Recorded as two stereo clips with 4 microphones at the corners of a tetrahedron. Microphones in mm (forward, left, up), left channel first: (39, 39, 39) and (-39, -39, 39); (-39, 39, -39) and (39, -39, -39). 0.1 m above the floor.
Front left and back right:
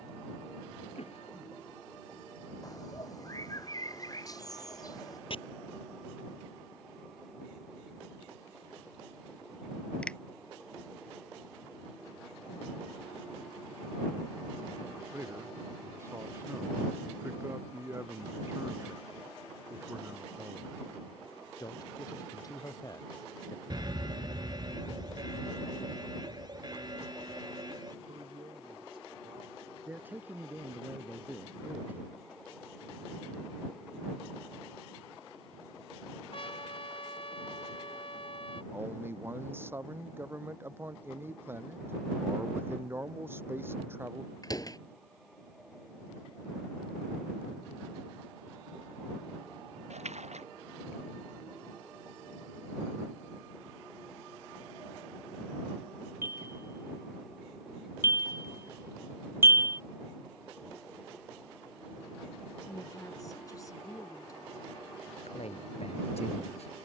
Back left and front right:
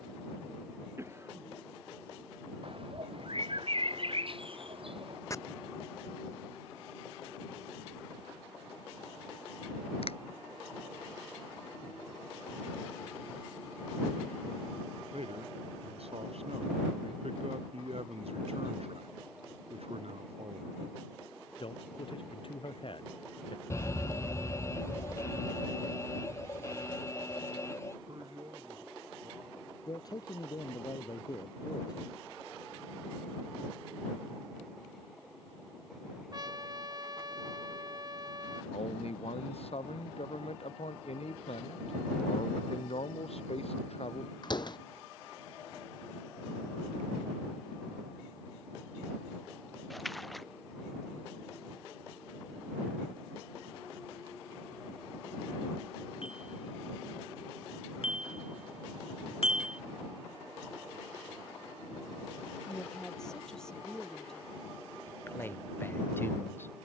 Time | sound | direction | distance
1.0 | a cough | 20° left | ?
2.6 | a bird | 10° right | ?
5.3 | chopping | 75° left | ?
10.0 | a finger snap | 125° left | ?
15.1 | a man speaking | 70° right | ?
21.6 | a man speaking | 100° left | ?
23.7 | an alarm | 170° right | ?
28.1 | a man speaking | 95° right | ?
29.9 | a man speaking | 160° left | ?
36.3 | a trumpet | 10° left | ?
38.7 | a man speaking | 155° left | ?
44.4 | a door slam | 95° left | ?
49.9 | a splash | 135° right | ?
56.2 | a bell | 160° left | ?
62.7 | a woman speaking | 55° left | ?
65.1 | a man speaking | 65° left | ?